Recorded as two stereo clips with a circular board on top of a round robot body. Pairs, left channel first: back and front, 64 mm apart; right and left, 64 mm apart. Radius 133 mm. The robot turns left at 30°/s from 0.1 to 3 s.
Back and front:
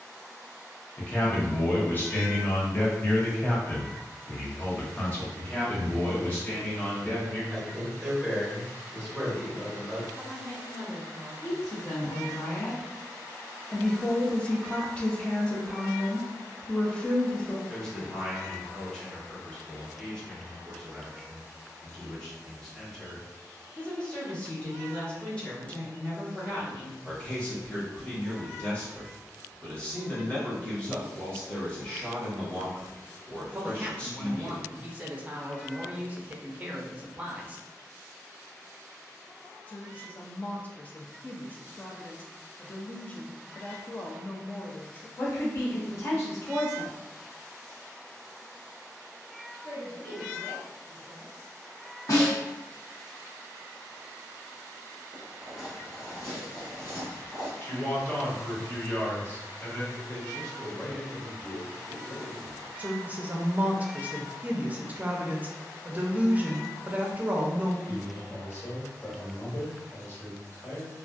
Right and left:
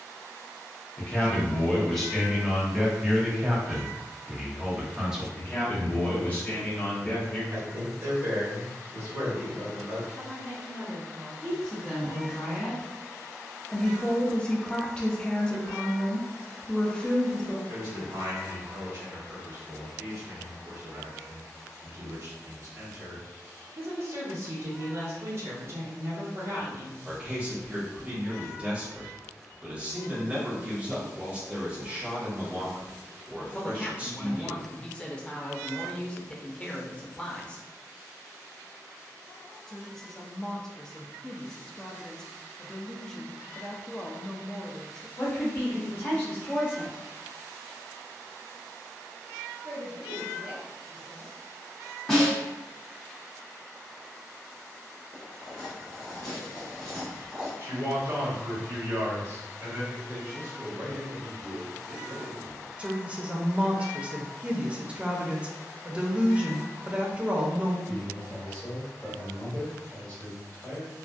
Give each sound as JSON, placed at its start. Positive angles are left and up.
{"t": 1.0, "sound": "a man speaking", "azimuth_deg": -140, "distance_m": 1.0}
{"t": 5.4, "sound": "a man speaking", "azimuth_deg": -135, "distance_m": 1.0}
{"t": 7.5, "sound": "a man speaking", "azimuth_deg": 95, "distance_m": 1.2}
{"t": 10.1, "sound": "a woman speaking", "azimuth_deg": 130, "distance_m": 1.2}
{"t": 11.4, "sound": "a woman speaking", "azimuth_deg": 175, "distance_m": 0.9}
{"t": 13.7, "sound": "a woman speaking", "azimuth_deg": -135, "distance_m": 0.7}
{"t": 17.7, "sound": "a man speaking", "azimuth_deg": 105, "distance_m": 1.1}
{"t": 23.8, "sound": "a woman speaking", "azimuth_deg": 115, "distance_m": 1.2}
{"t": 27.0, "sound": "a man speaking", "azimuth_deg": 135, "distance_m": 1.2}
{"t": 33.5, "sound": "a man speaking", "azimuth_deg": -40, "distance_m": 0.6}
{"t": 39.7, "sound": "a woman speaking", "azimuth_deg": -160, "distance_m": 0.6}
{"t": 45.2, "sound": "a woman speaking", "azimuth_deg": -145, "distance_m": 1.1}
{"t": 49.6, "sound": "a woman speaking", "azimuth_deg": 155, "distance_m": 1.8}
{"t": 52.1, "sound": "a snare drum", "azimuth_deg": -175, "distance_m": 1.3}
{"t": 55.1, "sound": "footsteps", "azimuth_deg": -60, "distance_m": 0.8}
{"t": 57.6, "sound": "a man speaking", "azimuth_deg": 135, "distance_m": 1.5}
{"t": 59.9, "sound": "a man speaking", "azimuth_deg": 125, "distance_m": 1.1}
{"t": 62.8, "sound": "a woman speaking", "azimuth_deg": 35, "distance_m": 0.7}
{"t": 67.9, "sound": "a man speaking", "azimuth_deg": -160, "distance_m": 1.6}